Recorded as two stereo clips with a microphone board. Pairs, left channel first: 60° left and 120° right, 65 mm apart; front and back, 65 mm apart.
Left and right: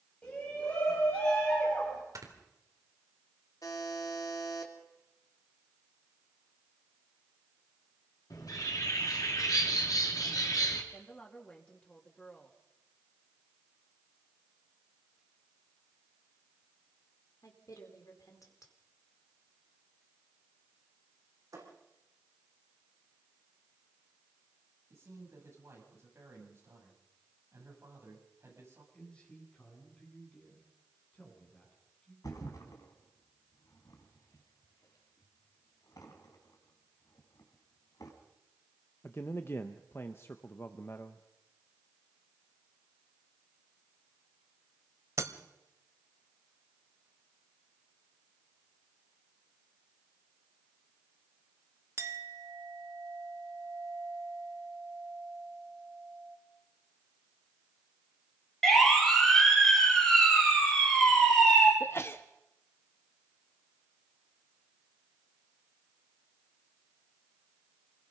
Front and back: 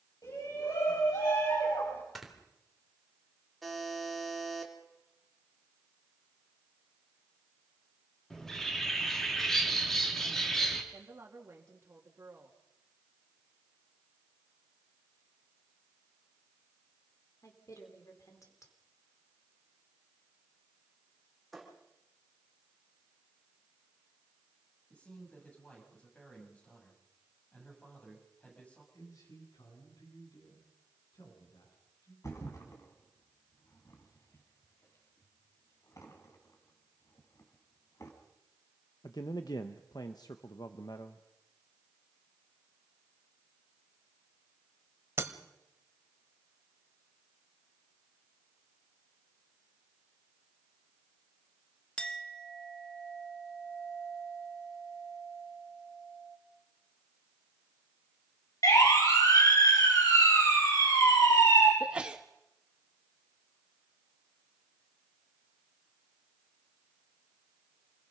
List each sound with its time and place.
0.2 s a shout: 5° right, 8.5 m; by 2.0 s 10° right, 6.5 m
2.1 s snoring: 90° right, 4 m
3.6 s a buzzer: 90° left, 3 m
8.3 s a bird: 85° left, 3 m
10.9 s a woman speaking: 130° left, 2.5 m
17.4 s a woman speaking: 35° left, 4 m
21.5 s a thud: 90° right, 6.5 m
24.9 s a man speaking: 70° right, 9 m
28.9 s a man speaking: 10° right, 9.5 m
32.2 s a thud: 40° left, 4 m
39.0 s a man speaking: 10° left, 1.0 m
45.2 s breaking glass: 140° right, 1.6 m
52.0 s a clink: 75° right, 1.5 m
58.6 s a siren: 25° right, 5 m; by 61.7 s 20° right, 8 m
61.8 s a sneeze: 105° left, 0.8 m